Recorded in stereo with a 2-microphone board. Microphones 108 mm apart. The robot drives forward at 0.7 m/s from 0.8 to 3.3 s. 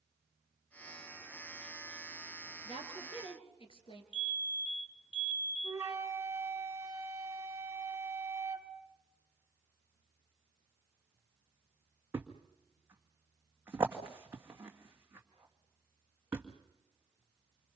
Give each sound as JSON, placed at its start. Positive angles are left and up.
{"t": 2.6, "sound": "a woman speaking", "side_deg": 60, "distance_m": 3.5}
{"t": 4.1, "sound": "a fire alarm", "side_deg": 45, "distance_m": 3.5}
{"t": 5.6, "sound": "a flute", "side_deg": -30, "distance_m": 1.8}
{"t": 12.1, "sound": "a thud", "side_deg": -20, "distance_m": 1.9}